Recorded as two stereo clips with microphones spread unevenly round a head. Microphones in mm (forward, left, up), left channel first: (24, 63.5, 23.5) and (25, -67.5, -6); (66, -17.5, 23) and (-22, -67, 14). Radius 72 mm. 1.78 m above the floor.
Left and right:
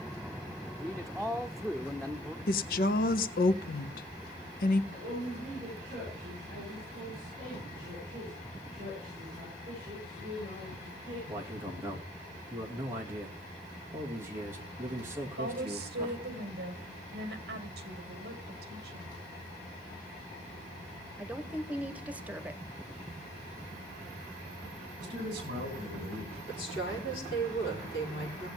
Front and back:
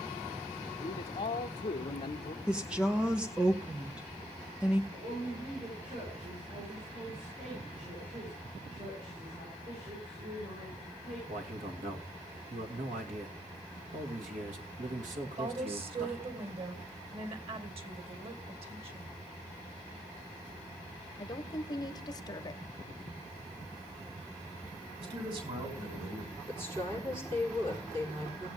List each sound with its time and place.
0.8 s a man speaking: straight ahead, 0.6 m
2.5 s a woman speaking: 125° left, 0.7 m
4.9 s a woman speaking: 125° right, 8 m
11.3 s a man speaking: 170° right, 2 m
15.4 s a woman speaking: 120° right, 2 m
21.2 s a woman speaking: straight ahead, 0.9 m
25.0 s a man speaking: 125° right, 5.5 m
26.5 s a woman speaking: 150° left, 6.5 m